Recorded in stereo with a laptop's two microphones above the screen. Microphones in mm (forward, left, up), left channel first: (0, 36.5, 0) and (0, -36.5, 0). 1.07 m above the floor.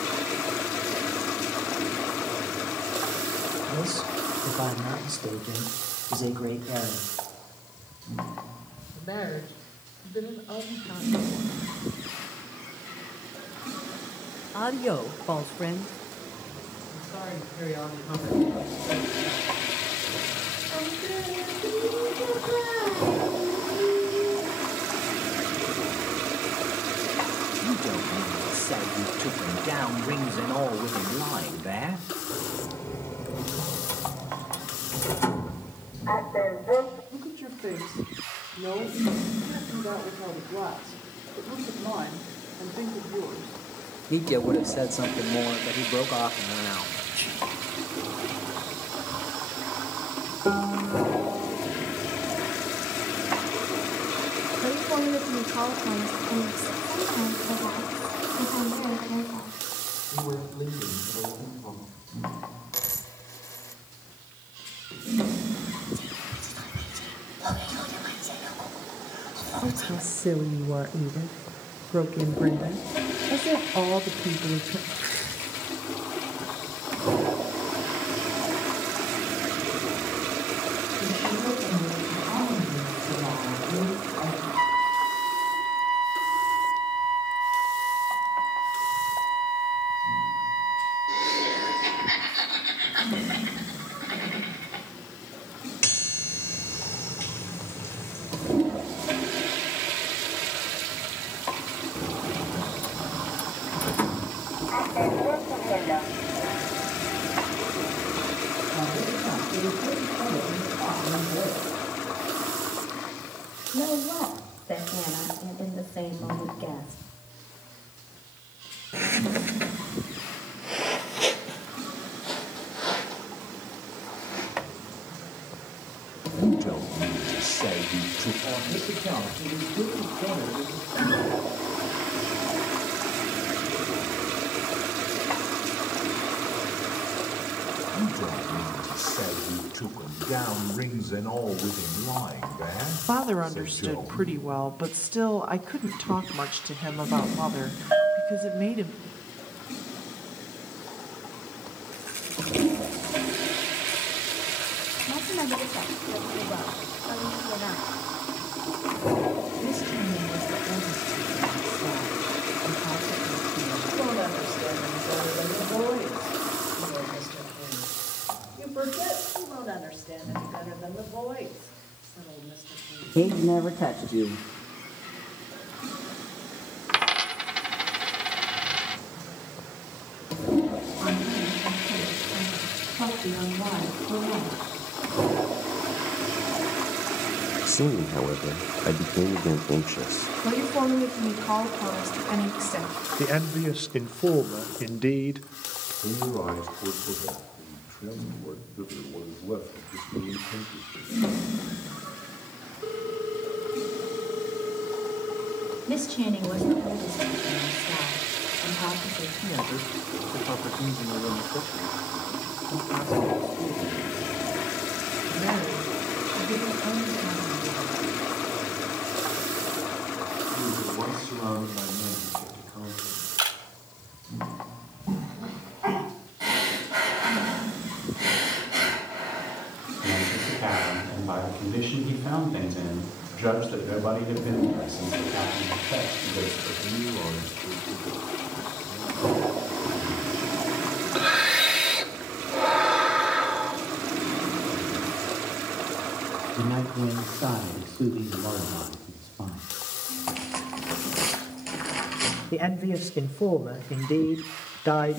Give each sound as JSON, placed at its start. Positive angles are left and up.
{"t": 3.7, "sound": "a man speaking", "side_deg": -70, "distance_m": 3.0}
{"t": 8.9, "sound": "a woman speaking", "side_deg": 60, "distance_m": 5.5}
{"t": 14.5, "sound": "a man speaking", "side_deg": 30, "distance_m": 0.5}
{"t": 16.9, "sound": "a man speaking", "side_deg": 15, "distance_m": 4.5}
{"t": 20.7, "sound": "singing", "side_deg": -10, "distance_m": 1.3}
{"t": 27.6, "sound": "a man speaking", "side_deg": -30, "distance_m": 1.3}
{"t": 32.3, "sound": "a sliding door", "side_deg": 40, "distance_m": 1.2}
{"t": 37.1, "sound": "a woman speaking", "side_deg": -65, "distance_m": 2.0}
{"t": 44.1, "sound": "a man speaking", "side_deg": 40, "distance_m": 1.1}
{"t": 47.1, "sound": "whispering", "side_deg": -30, "distance_m": 1.4}
{"t": 50.5, "sound": "a piano", "side_deg": -45, "distance_m": 2.5}
{"t": 54.6, "sound": "a woman speaking", "side_deg": -45, "distance_m": 1.3}
{"t": 56.8, "sound": "a woman speaking", "side_deg": 85, "distance_m": 3.5}
{"t": 60.1, "sound": "a man speaking", "side_deg": 65, "distance_m": 5.5}
{"t": 62.7, "sound": "a dropped coin", "side_deg": 45, "distance_m": 1.2}
{"t": 66.0, "sound": "whispering", "side_deg": -70, "distance_m": 2.5}
{"t": 69.6, "sound": "a woman speaking", "side_deg": -30, "distance_m": 0.6}
{"t": 74.9, "sound": "crushing", "side_deg": -25, "distance_m": 7.0}
{"t": 81.0, "sound": "a woman speaking", "side_deg": -60, "distance_m": 8.5}
{"t": 84.5, "sound": "a trumpet", "side_deg": -75, "distance_m": 3.5}
{"t": 91.1, "sound": "laughter", "side_deg": -50, "distance_m": 3.5}
{"t": 95.8, "sound": "a chime", "side_deg": 35, "distance_m": 1.2}
{"t": 102.0, "sound": "a sliding door", "side_deg": 25, "distance_m": 0.7}
{"t": 108.7, "sound": "a man speaking", "side_deg": -25, "distance_m": 5.0}
{"t": 113.7, "sound": "a woman speaking", "side_deg": 20, "distance_m": 6.0}
{"t": 118.9, "sound": "footsteps", "side_deg": -40, "distance_m": 1.3}
{"t": 124.6, "sound": "chopping", "side_deg": -10, "distance_m": 0.7}
{"t": 126.4, "sound": "a man speaking", "side_deg": 55, "distance_m": 1.6}
{"t": 128.4, "sound": "a man speaking", "side_deg": -70, "distance_m": 6.5}
{"t": 130.9, "sound": "a guitar", "side_deg": 70, "distance_m": 2.0}
{"t": 137.9, "sound": "a man speaking", "side_deg": 55, "distance_m": 2.5}
{"t": 143.1, "sound": "a woman speaking", "side_deg": -20, "distance_m": 1.2}
{"t": 147.9, "sound": "a bell", "side_deg": -35, "distance_m": 4.5}
{"t": 151.9, "sound": "a crack", "side_deg": -40, "distance_m": 8.0}
{"t": 155.1, "sound": "a woman speaking", "side_deg": 50, "distance_m": 1.8}
{"t": 159.6, "sound": "a woman speaking", "side_deg": 45, "distance_m": 2.0}
{"t": 163.7, "sound": "a woman speaking", "side_deg": -85, "distance_m": 5.5}
{"t": 169.3, "sound": "a woman speaking", "side_deg": -20, "distance_m": 3.0}
{"t": 173.2, "sound": "a man speaking", "side_deg": 50, "distance_m": 0.8}
{"t": 176.9, "sound": "a dropped coin", "side_deg": -15, "distance_m": 1.1}
{"t": 181.0, "sound": "a woman speaking", "side_deg": -85, "distance_m": 9.5}
{"t": 187.7, "sound": "a man speaking", "side_deg": 40, "distance_m": 0.6}
{"t": 190.4, "sound": "a woman speaking", "side_deg": 5, "distance_m": 1.7}
{"t": 193.2, "sound": "a man speaking", "side_deg": 10, "distance_m": 0.6}
{"t": 196.0, "sound": "a man speaking", "side_deg": 35, "distance_m": 4.5}
{"t": 202.8, "sound": "a ringtone", "side_deg": -65, "distance_m": 5.5}
{"t": 205.9, "sound": "a woman speaking", "side_deg": 10, "distance_m": 3.5}
{"t": 209.4, "sound": "a man speaking", "side_deg": 55, "distance_m": 1.7}
{"t": 215.3, "sound": "a woman speaking", "side_deg": -70, "distance_m": 6.0}
{"t": 220.5, "sound": "a man speaking", "side_deg": -80, "distance_m": 7.5}
{"t": 223.4, "sound": "a camera shutter", "side_deg": -65, "distance_m": 1.4}
{"t": 225.1, "sound": "a cough", "side_deg": -75, "distance_m": 5.0}
{"t": 226.4, "sound": "breathing", "side_deg": -70, "distance_m": 7.0}
{"t": 230.0, "sound": "a man speaking", "side_deg": -80, "distance_m": 9.5}
{"t": 236.8, "sound": "a man speaking", "side_deg": 35, "distance_m": 3.5}
{"t": 239.8, "sound": "breathing", "side_deg": -15, "distance_m": 2.0}
{"t": 246.6, "sound": "a man speaking", "side_deg": -80, "distance_m": 2.5}
{"t": 250.1, "sound": "tearing paper", "side_deg": 0, "distance_m": 3.5}
{"t": 252.5, "sound": "a man speaking", "side_deg": 40, "distance_m": 1.1}